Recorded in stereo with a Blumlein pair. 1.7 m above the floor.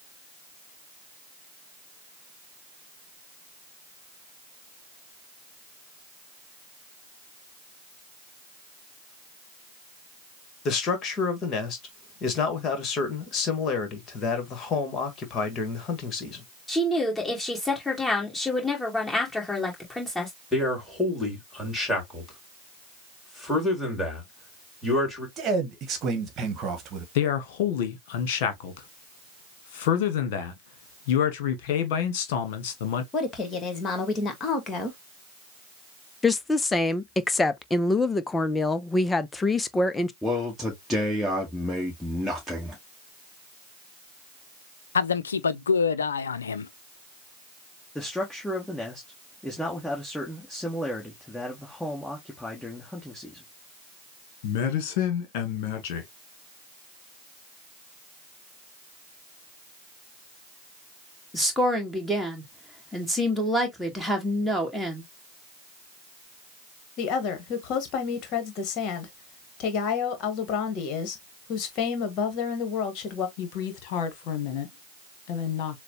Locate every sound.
10.7 s a man speaking: 30° left, 1.7 m
16.7 s a woman speaking: 10° left, 2.5 m
20.5 s a man speaking: 5° left, 3 m
25.4 s a man speaking: 30° right, 1.4 m
27.1 s a man speaking: 50° left, 1.4 m
33.1 s a woman speaking: 25° left, 1.8 m
36.2 s a woman speaking: 10° left, 0.6 m
40.2 s a man speaking: 5° left, 1.6 m
45.0 s a man speaking: 70° left, 0.5 m
48.0 s a man speaking: 5° left, 1.5 m
54.4 s a man speaking: 45° left, 1.5 m
61.3 s a woman speaking: straight ahead, 1.7 m
67.0 s a woman speaking: 35° left, 1.5 m
73.4 s a woman speaking: 45° left, 1.4 m